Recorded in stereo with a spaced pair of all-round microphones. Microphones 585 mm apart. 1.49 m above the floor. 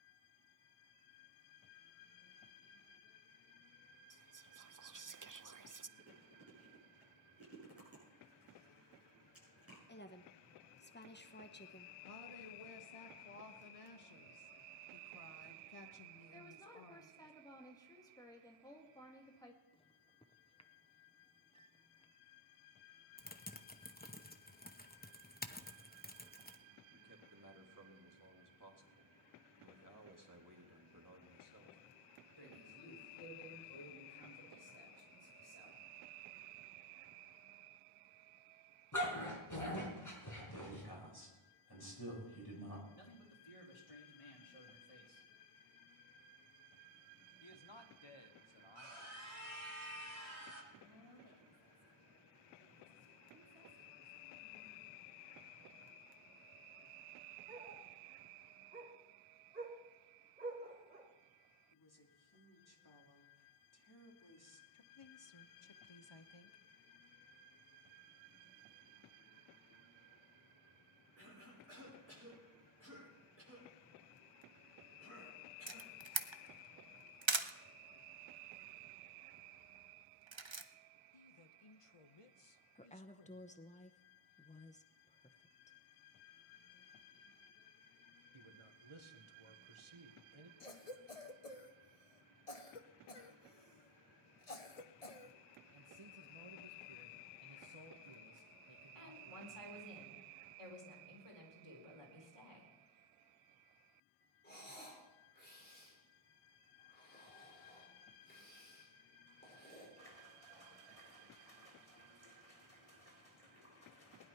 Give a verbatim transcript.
Eleven. Spanish fried chicken. Why do you wear sackcloth and ashes? He cried, catching me There in was his not arms. A worse vagabond in Shrewsbury than old Barney the Piper. He kept the matter from him as long as possible. Like Alice, I waited on Bernard myself. During his youth, Theodore employed in conflict establishments in the South. And still, he did not. Nothing but the fear of a strange man showed in her face. He is not dead, said I. He was a huge fellow, terribly... Tripleys or Chipleys, I think. Her out-of-doors life was perfect. He would not listen to or perceive anything. And since his motive was pure and his soul pleased, they could not... And once I was in, there was nothing for them to do but let me stay.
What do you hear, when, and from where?
4.1 s whispering: 35° right (ahead or behind), 0.6 m
6.0 s chewing: 25° right (ahead or behind), 7.5 m
9.9 s a woman speaking: 20° left (ahead or behind), 0.9 m
12.0 s a woman speaking: 75° left (ahead or behind), 1.7 m
16.3 s a woman speaking: 5° left (ahead or behind), 2 m
19.7 s a microwave: 10° left (ahead or behind), 0.7 m
23.2 s typing on a keyboard: 15° left (ahead or behind), 0.8 m
26.9 s a man speaking: 35° right (ahead or behind), 2 m
32.4 s a man speaking: 45° left (ahead or behind), 6.5 m
38.9 s a dog barking: 30° left (ahead or behind), 4.5 m
40.4 s a man speaking: 40° left (ahead or behind), 6 m
42.9 s a man speaking: 65° left (ahead or behind), 3.5 m
47.4 s a man speaking: 50° left (ahead or behind), 1.3 m
48.8 s a scream: 25° right (ahead or behind), 8 m
50.7 s a woman speaking: 40° right (ahead or behind), 8.5 m
57.5 s a dog barking: 15° right (ahead or behind), 2 m
61.7 s a woman speaking: 40° left (ahead or behind), 2.5 m
64.7 s a woman speaking: 45° left (ahead or behind), 0.7 m
71.2 s a cough: 25° right (ahead or behind), 6 m
75.7 s a camera shutter: 50° right (ahead or behind), 0.9 m
81.1 s a man speaking: 60° left (ahead or behind), 0.9 m
82.8 s a woman speaking: 10° left (ahead or behind), 0.8 m
88.3 s a man speaking: 55° right (ahead or behind), 1.3 m
90.6 s a cough: 80° left, 1.4 m
95.7 s a man speaking: 45° right (ahead or behind), 1.3 m
99.0 s a woman speaking: 60° left (ahead or behind), 4 m
104.4 s breathing: 15° left (ahead or behind), 5.5 m
110.0 s a splash: 70° left (ahead or behind), 3.5 m